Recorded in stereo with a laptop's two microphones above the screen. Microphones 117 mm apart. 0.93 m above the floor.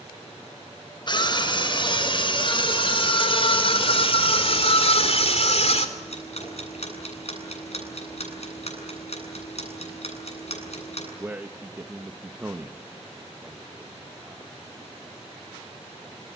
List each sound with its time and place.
1.1 s a scream: 40° left (ahead or behind), 5.5 m; by 5.9 s 65° left (ahead or behind), 3.5 m
6.0 s ticking: 65° left (ahead or behind), 8.5 m
11.2 s a man speaking: 20° right (ahead or behind), 0.8 m